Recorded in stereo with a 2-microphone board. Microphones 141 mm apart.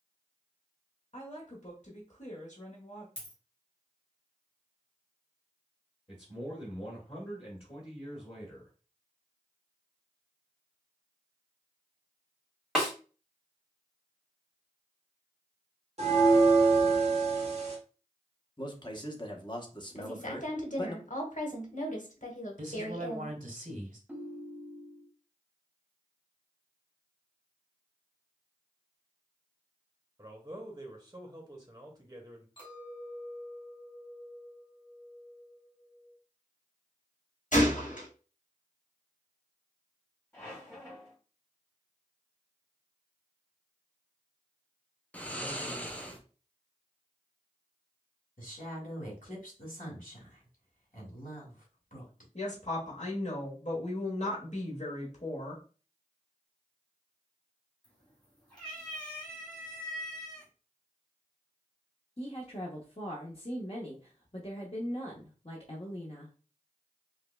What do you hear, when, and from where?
1.1 s a woman speaking: 60° left (ahead or behind), 1.1 m
3.2 s a dropped coin: 15° right (ahead or behind), 1.2 m
6.1 s a man speaking: 40° left (ahead or behind), 1.4 m
12.8 s a snare drum: 5° right (ahead or behind), 1.4 m
16.0 s a bell: 55° right (ahead or behind), 1.1 m
18.6 s a man speaking: 35° left (ahead or behind), 0.9 m
19.9 s a woman speaking: 65° left (ahead or behind), 1.1 m
22.6 s a man speaking: 65° right (ahead or behind), 1.4 m
24.1 s a ringtone: 10° right (ahead or behind), 1.0 m
30.2 s a man speaking: 25° right (ahead or behind), 0.7 m
32.6 s a clink: 40° left (ahead or behind), 2.5 m
37.5 s a gunshot: 65° left (ahead or behind), 1.7 m
40.3 s a squeak: 20° left (ahead or behind), 1.9 m
45.1 s snoring: 10° left (ahead or behind), 0.6 m
48.4 s a woman speaking: 75° left (ahead or behind), 2 m
52.4 s a woman speaking: 60° left (ahead or behind), 1.2 m
57.8 s a cat meowing: 30° left (ahead or behind), 1.9 m
62.2 s a woman speaking: 45° left (ahead or behind), 0.7 m